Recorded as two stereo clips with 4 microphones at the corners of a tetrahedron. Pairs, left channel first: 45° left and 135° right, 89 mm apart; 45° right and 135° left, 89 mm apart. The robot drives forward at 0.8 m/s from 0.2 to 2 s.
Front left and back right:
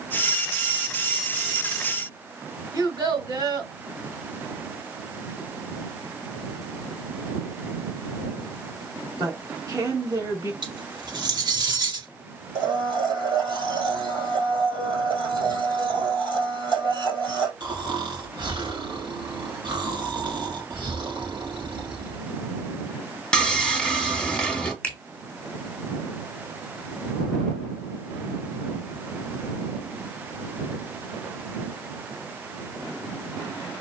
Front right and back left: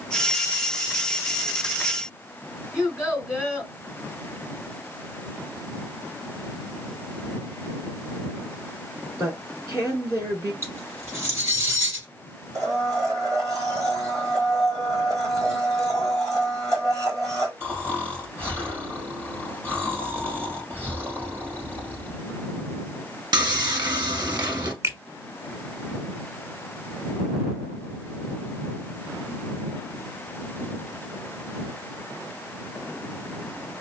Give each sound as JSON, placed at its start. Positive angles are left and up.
{"t": 2.7, "sound": "a child speaking", "azimuth_deg": -145, "distance_m": 1.4}
{"t": 9.2, "sound": "a woman speaking", "azimuth_deg": -175, "distance_m": 1.7}
{"t": 10.6, "sound": "cutlery clinking", "azimuth_deg": -170, "distance_m": 1.8}
{"t": 12.6, "sound": "a blender", "azimuth_deg": -170, "distance_m": 2.5}
{"t": 17.6, "sound": "snoring", "azimuth_deg": -160, "distance_m": 2.0}
{"t": 23.3, "sound": "sawing", "azimuth_deg": 125, "distance_m": 0.9}
{"t": 24.8, "sound": "a finger snap", "azimuth_deg": 105, "distance_m": 1.2}